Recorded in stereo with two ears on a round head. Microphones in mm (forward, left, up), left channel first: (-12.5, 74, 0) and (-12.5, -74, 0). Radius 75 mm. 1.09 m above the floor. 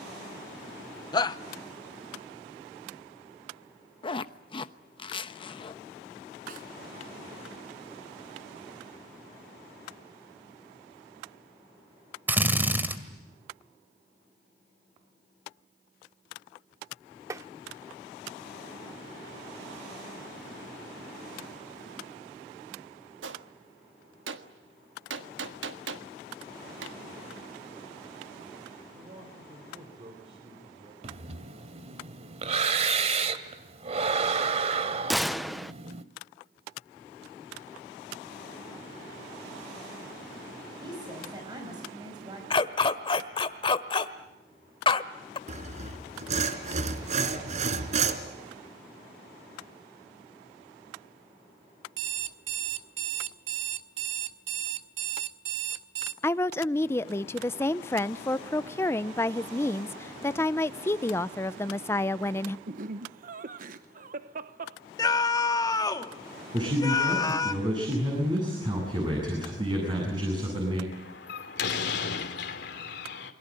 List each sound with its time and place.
1.1 s a shout: 25° left (ahead or behind), 0.8 m
4.0 s a zipper: 30° left (ahead or behind), 0.9 m
6.5 s a snare drum: 50° right (ahead or behind), 4.5 m
12.3 s a drill: 10° right (ahead or behind), 1.9 m
17.3 s tapping: 15° right (ahead or behind), 0.7 m
23.2 s a gunshot: 75° right (ahead or behind), 1.6 m
28.9 s a man speaking: 35° right (ahead or behind), 5 m
31.0 s breathing: 40° right (ahead or behind), 1.4 m
35.1 s a gunshot: centre (ahead or behind), 0.7 m
40.8 s a woman speaking: 25° right (ahead or behind), 5 m
42.5 s a dog barking: 30° left (ahead or behind), 1.2 m
45.5 s sawing: 45° right (ahead or behind), 2 m
52.0 s an alarm clock: 70° right (ahead or behind), 1.5 m
56.2 s a woman speaking: 15° left (ahead or behind), 0.6 m
62.7 s laughter: 55° right (ahead or behind), 0.8 m
65.0 s a scream: 25° left (ahead or behind), 1.8 m
66.5 s a man speaking: 30° right (ahead or behind), 9 m
70.9 s a door slam: 80° left, 3 m